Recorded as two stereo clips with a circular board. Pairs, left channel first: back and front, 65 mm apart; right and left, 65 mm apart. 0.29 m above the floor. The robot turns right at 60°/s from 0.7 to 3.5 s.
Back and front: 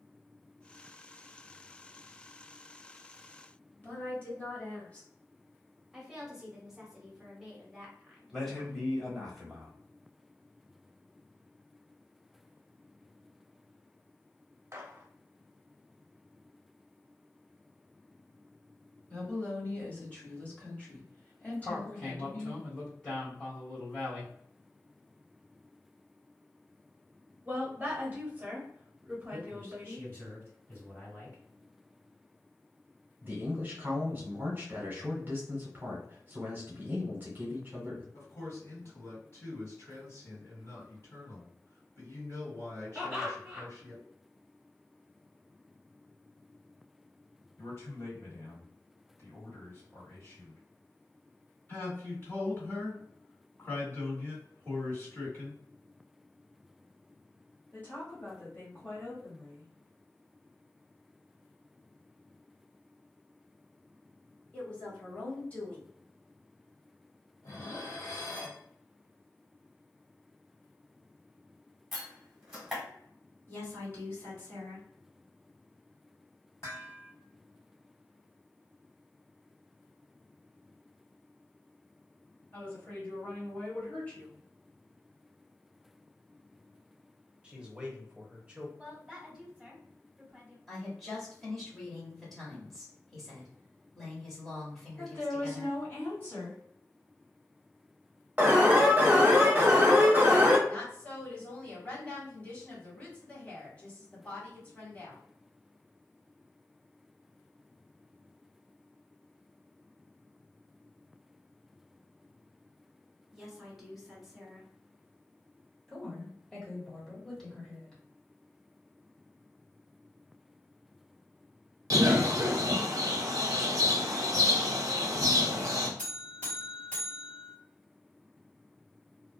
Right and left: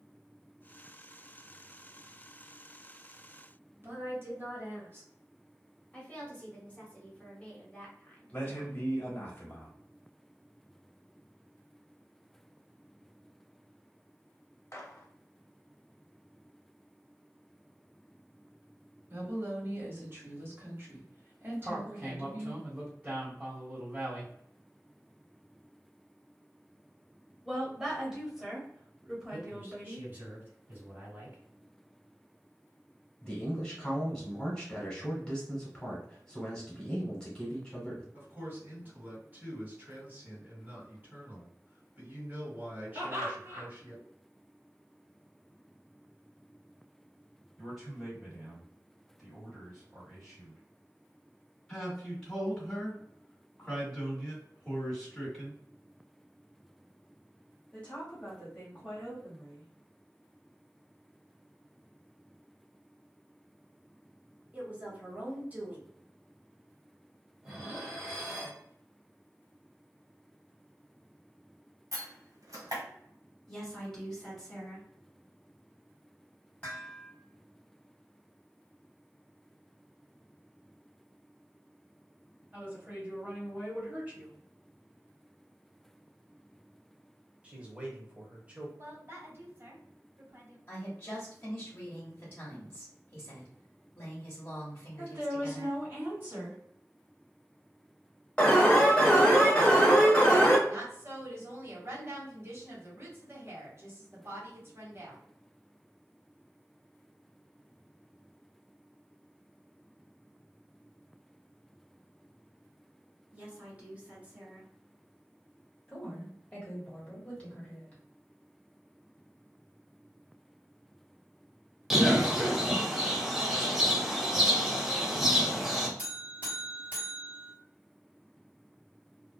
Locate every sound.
3.8 s a woman speaking: 125° left, 1.1 m
5.9 s a woman speaking: 75° right, 1.0 m
8.3 s a man speaking: 95° right, 1.1 m
14.7 s a gunshot: 50° right, 0.6 m
19.1 s a woman speaking: 125° left, 1.2 m
21.6 s a man speaking: 120° left, 1.4 m
27.4 s a woman speaking: 10° left, 0.9 m
29.3 s a man speaking: 135° left, 2.0 m
33.2 s a man speaking: 25° right, 1.1 m
38.1 s a man speaking: 140° left, 2.0 m
43.0 s laughter: 80° left, 1.2 m
47.6 s a man speaking: straight behind, 1.6 m
51.7 s a man speaking: 160° right, 1.8 m
57.7 s a woman speaking: 145° right, 1.2 m
64.5 s a woman speaking: 135° left, 1.1 m
67.4 s dishes clattering: 175° left, 1.4 m
71.9 s a door slam: 90° left, 1.5 m
73.5 s a woman speaking: 165° right, 1.4 m
76.6 s dishes clattering: 155° right, 1.4 m
82.5 s a woman speaking: 140° left, 1.5 m
87.4 s a man speaking: 55° left, 0.9 m
88.8 s a woman speaking: 105° left, 1.8 m
90.7 s a woman speaking: 100° right, 1.1 m
95.0 s a woman speaking: 120° left, 1.8 m
98.4 s an alarm: 35° right, 0.9 m
100.7 s a woman speaking: 120° left, 1.4 m
113.3 s a woman speaking: 80° left, 1.0 m
115.9 s a woman speaking: 115° right, 1.2 m
121.9 s a bird: 5° left, 0.6 m
126.0 s a buzzer: 130° left, 1.7 m